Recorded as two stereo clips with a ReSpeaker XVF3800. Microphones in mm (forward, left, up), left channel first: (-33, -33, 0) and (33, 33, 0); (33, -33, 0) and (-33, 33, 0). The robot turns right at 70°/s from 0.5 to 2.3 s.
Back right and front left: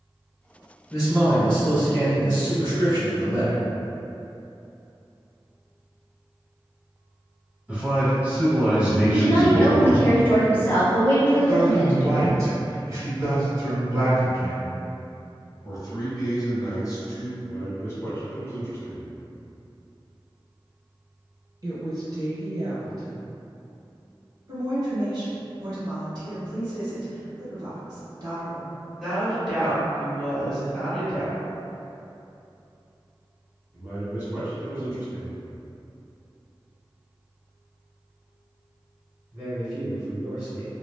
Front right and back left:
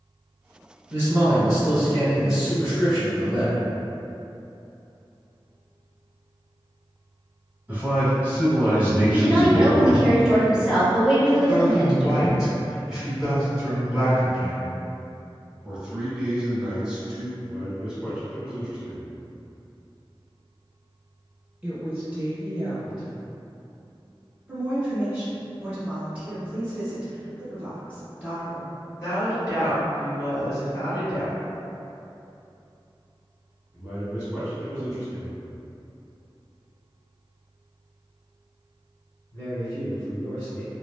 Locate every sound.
0.9 s a man speaking: 135° left, 1.6 m; by 3.6 s 130° right, 1.6 m
7.7 s a man speaking: 95° left, 1.3 m
9.1 s a woman speaking: 155° right, 1.1 m
11.5 s a man speaking: 60° left, 1.4 m
15.6 s a man speaking: 145° right, 1.3 m
17.4 s a man speaking: 150° right, 1.1 m
21.6 s a woman speaking: 60° left, 1.5 m
24.5 s a woman speaking: 70° left, 1.3 m
29.0 s a woman speaking: 35° right, 1.5 m
33.7 s a man speaking: 70° left, 1.5 m
39.3 s a man speaking: 15° right, 1.9 m